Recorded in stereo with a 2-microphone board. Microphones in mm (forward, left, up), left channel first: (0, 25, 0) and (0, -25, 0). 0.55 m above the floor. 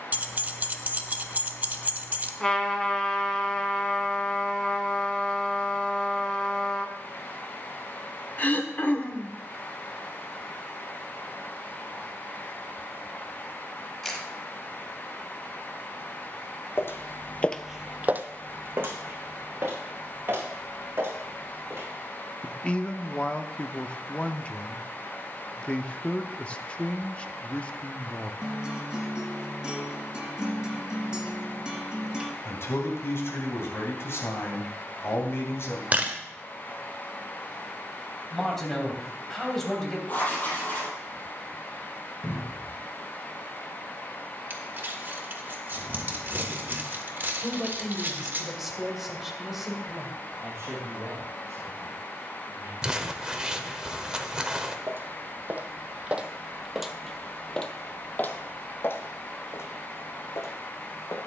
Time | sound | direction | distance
0.1 | keys jangling | 35° right (ahead or behind) | 0.8 m
2.4 | a trumpet | 15° left (ahead or behind) | 1.5 m
8.4 | throat clearing | 40° left (ahead or behind) | 1.2 m
14.0 | a camera shutter | 10° left (ahead or behind) | 2.5 m
16.8 | footsteps | 50° left (ahead or behind) | 1.3 m
22.4 | a man speaking | 25° left (ahead or behind) | 0.7 m
28.4 | a guitar | 15° right (ahead or behind) | 1.7 m
32.5 | a man speaking | 60° left (ahead or behind) | 3 m
35.9 | a camera shutter | 30° right (ahead or behind) | 1.3 m
38.3 | a man speaking | 10° left (ahead or behind) | 3 m
40.1 | writing | 40° left (ahead or behind) | 4.5 m
42.2 | a cupboard door | 25° left (ahead or behind) | 6.5 m
44.5 | crumpling | 45° right (ahead or behind) | 1.7 m
47.4 | a woman speaking | 5° right (ahead or behind) | 2.5 m
50.4 | a man speaking | 55° right (ahead or behind) | 3.5 m
52.8 | crumpling | 15° right (ahead or behind) | 0.9 m
54.9 | footsteps | 45° right (ahead or behind) | 1.7 m